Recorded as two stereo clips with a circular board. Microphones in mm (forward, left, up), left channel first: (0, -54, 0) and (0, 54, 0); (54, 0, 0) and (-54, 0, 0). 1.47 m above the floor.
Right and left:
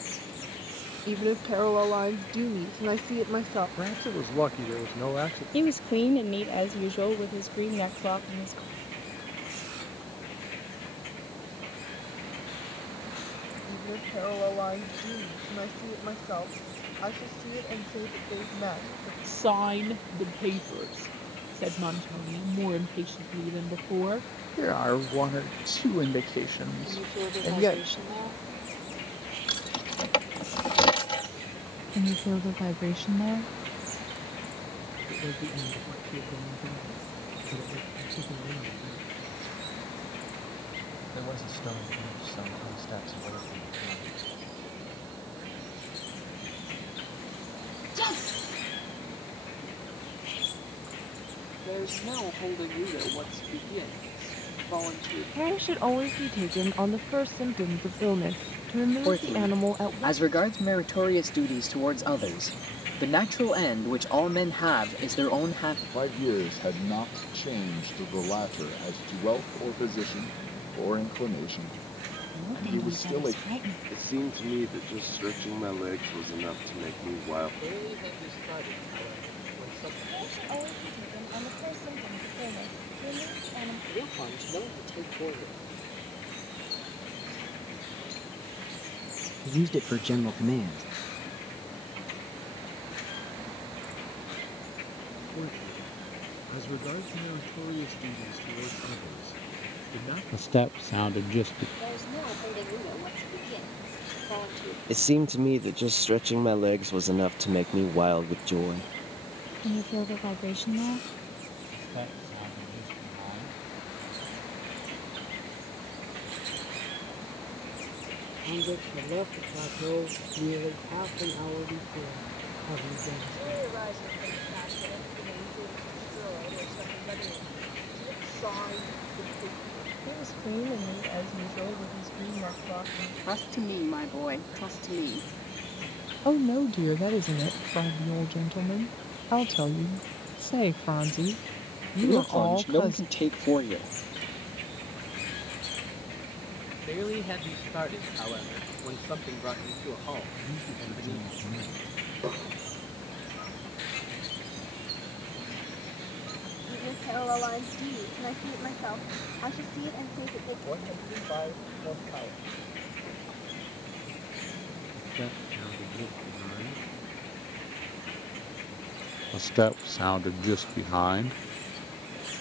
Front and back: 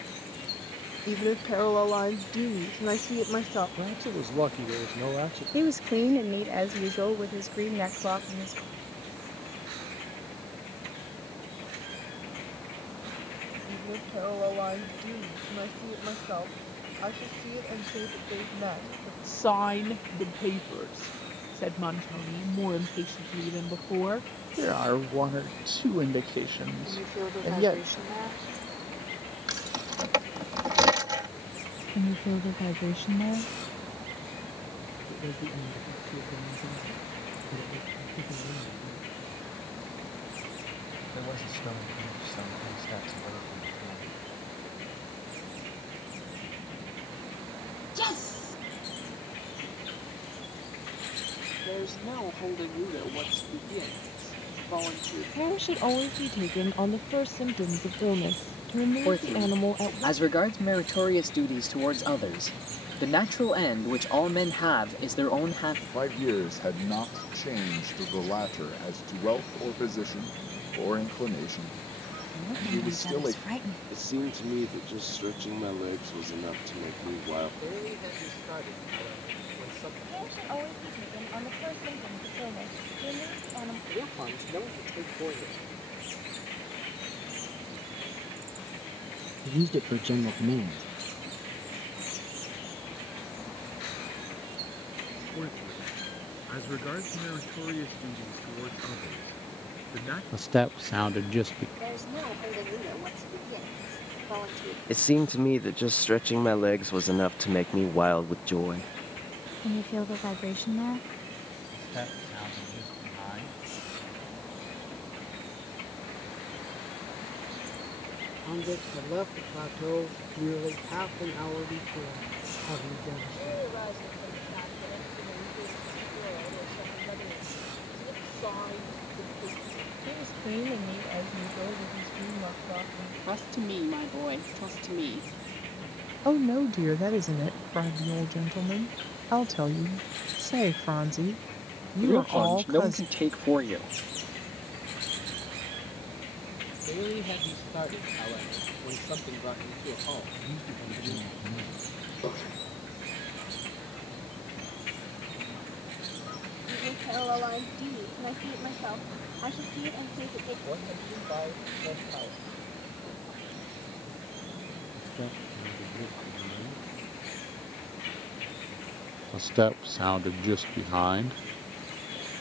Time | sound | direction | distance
1.1 | a woman speaking | 50° left | ?
3.8 | a man speaking | 165° right | ?
5.5 | a woman speaking | 120° right | ?
13.7 | a woman speaking | 140° right | ?
19.2 | a woman speaking | 70° left | ?
24.6 | a man speaking | 140° right | ?
26.8 | a woman speaking | 115° left | ?
29.5 | keys jangling | 130° right | ?
31.9 | a woman speaking | 5° left | ?
35.1 | a man speaking | 10° left | ?
41.1 | a man speaking | 45° right | ?
48.0 | a woman speaking | 45° right | ?
51.6 | a woman speaking | 45° right | ?
55.4 | a woman speaking | 15° left | ?
59.0 | a man speaking | 45° right | ?
65.9 | a man speaking | 55° right | ?
72.3 | a woman speaking | 90° left | ?
73.9 | a man speaking | 165° left | ?
77.6 | a man speaking | 125° left | ?
80.1 | a woman speaking | 105° left | ?
83.9 | a man speaking | 115° right | ?
89.5 | a man speaking | 175° left | ?
95.3 | a man speaking | 75° right | ?
100.3 | a man speaking | 95° right | ?
101.8 | a woman speaking | 120° right | ?
104.9 | a man speaking | 75° left | ?
109.6 | a woman speaking | 75° right | ?
111.7 | a man speaking | 80° left | ?
118.5 | a man speaking | 90° left | ?
123.3 | a woman speaking | 35° left | ?
128.2 | a woman speaking | 35° right | ?
130.1 | a woman speaking | 150° right | ?
133.3 | a woman speaking | 155° right | ?
136.2 | a woman speaking | 125° right | ?
142.0 | a man speaking | 105° right | ?
146.9 | a man speaking | 15° right | ?
150.4 | a man speaking | 35° right | ?
152.2 | dishes clattering | 30° left | ?
156.7 | a woman speaking | 140° right | ?
160.7 | a man speaking | 150° right | ?
165.0 | a man speaking | 30° right | ?
169.3 | a man speaking | 140° right | ?